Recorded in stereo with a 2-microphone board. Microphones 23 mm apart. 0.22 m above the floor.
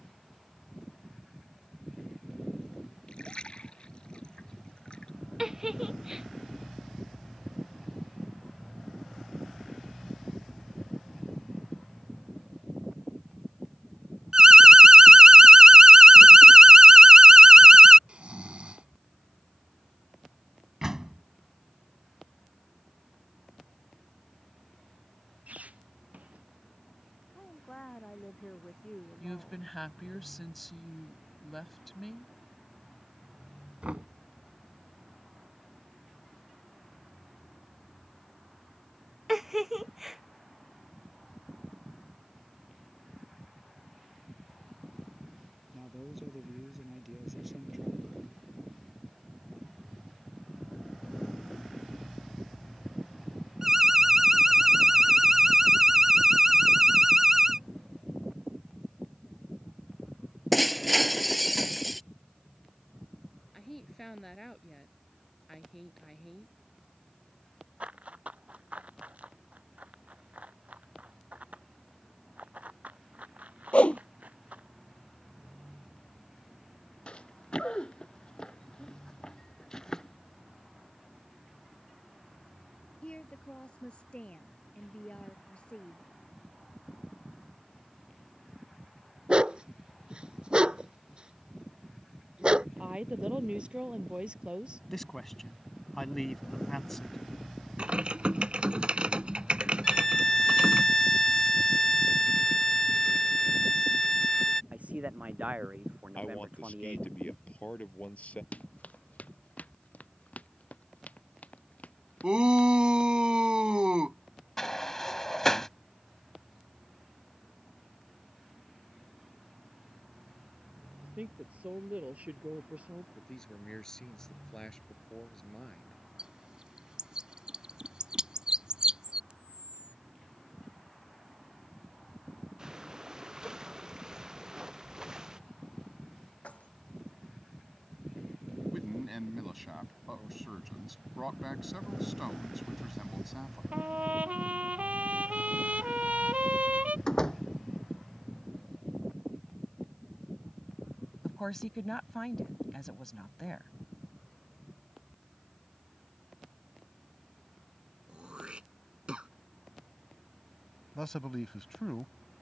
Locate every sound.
3.1 s a splash: 40° left (ahead or behind)
5.4 s a giggle: 20° right (ahead or behind)
14.3 s an alarm: 30° right (ahead or behind)
18.1 s snoring: 55° right (ahead or behind)
20.8 s a door slam: 20° right (ahead or behind)
25.5 s a squeak: 80° right
27.4 s a woman speaking: 30° left (ahead or behind)
29.2 s a woman speaking: 5° left (ahead or behind)
33.8 s knocking: 55° right (ahead or behind)
39.3 s a giggle: 10° right (ahead or behind)
45.7 s a man speaking: 5° right (ahead or behind)
53.6 s an alarm: 15° right (ahead or behind)
60.5 s breaking glass: centre (ahead or behind)
63.5 s a woman speaking: 10° left (ahead or behind)
67.8 s running footsteps: 60° right (ahead or behind); by 74.7 s 90° right
73.7 s a whoosh: 60° left (ahead or behind)
77.1 s running footsteps: 50° left (ahead or behind); by 80.1 s 25° left (ahead or behind)
83.0 s a woman speaking: 50° left (ahead or behind)
89.3 s a dog barking: 40° right (ahead or behind)
92.8 s a woman speaking: 45° right (ahead or behind)
94.9 s a man speaking: 10° left (ahead or behind)
97.8 s typing on a keyboard: 50° right (ahead or behind)
99.8 s a violin: 25° left (ahead or behind)
104.7 s a man speaking: 70° right (ahead or behind)
106.2 s a man speaking: 70° left (ahead or behind)
108.5 s running footsteps: 75° left (ahead or behind)
112.2 s a shout: 40° right (ahead or behind)
114.6 s a sliding door: 20° left (ahead or behind)
121.0 s a woman speaking: 75° right (ahead or behind)
123.2 s a man speaking: 20° left (ahead or behind)
126.2 s a bird: 35° right (ahead or behind)
129.3 s a camera shutter: 50° right (ahead or behind)
132.6 s breathing: 30° right (ahead or behind)
136.4 s keys jangling: 70° left (ahead or behind)
138.7 s a man speaking: 5° right (ahead or behind)
143.7 s a trumpet: 80° right
147.1 s a door slam: 25° left (ahead or behind)
151.2 s a woman speaking: 20° left (ahead or behind)
158.1 s throat clearing: 45° right (ahead or behind)
160.9 s a man speaking: 20° left (ahead or behind)